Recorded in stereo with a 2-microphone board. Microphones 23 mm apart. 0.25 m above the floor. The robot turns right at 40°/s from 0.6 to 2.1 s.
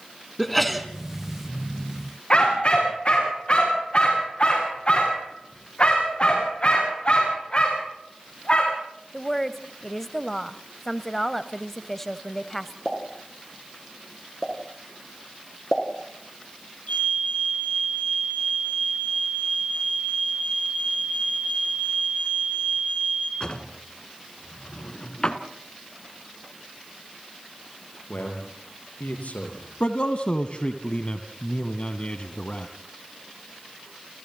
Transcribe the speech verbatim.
The words, "It is the law," sums it all up for these officials when they pass. Well, be it so. Fragoso, shrieked Lena, kneeling on the edge of the raft.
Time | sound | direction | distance
0.4 | a sneeze | 5° left (ahead or behind) | 3 m
2.3 | a dog barking | 40° left (ahead or behind) | 9 m
9.1 | a woman speaking | 10° left (ahead or behind) | 1.0 m
12.8 | a pop | 20° left (ahead or behind) | 4 m
16.9 | a fire alarm | 70° left (ahead or behind) | 7.5 m
23.4 | a drawer | 35° left (ahead or behind) | 1.8 m
28.1 | a man speaking | 75° left (ahead or behind) | 6.5 m
29.8 | a man speaking | 45° left (ahead or behind) | 1.6 m